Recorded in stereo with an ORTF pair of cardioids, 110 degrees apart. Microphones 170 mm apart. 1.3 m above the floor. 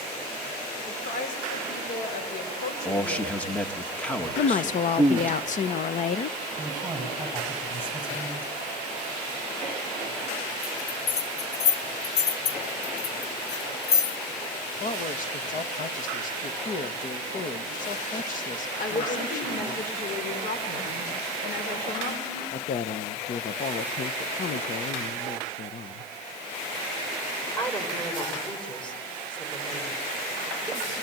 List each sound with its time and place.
0.9 s a woman speaking: 55° left, 8 m; by 3.7 s 65° left, 5.5 m
2.9 s a man speaking: 10° left, 1.7 m
4.4 s a woman speaking: 50° left, 1.0 m
6.5 s a woman speaking: 5° right, 9.5 m
10.6 s a bell: 65° left, 1.2 m
14.8 s a man speaking: 50° left, 1.9 m
18.8 s a woman speaking: 60° left, 5 m
22.5 s a man speaking: 45° left, 1.0 m
27.6 s a woman speaking: 5° left, 6.5 m